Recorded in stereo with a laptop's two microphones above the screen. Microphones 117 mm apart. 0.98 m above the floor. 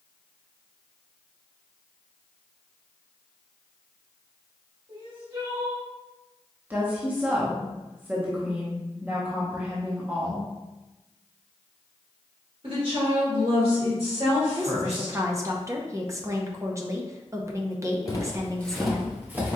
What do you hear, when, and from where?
4.9 s crying: 45° right (ahead or behind), 1.7 m
6.7 s a woman speaking: 15° right (ahead or behind), 0.8 m
12.6 s a woman speaking: 55° right (ahead or behind), 1.7 m
14.6 s a woman speaking: 25° right (ahead or behind), 0.6 m
18.1 s footsteps: 35° left (ahead or behind), 1.1 m; by 19.6 s 20° right (ahead or behind), 1.6 m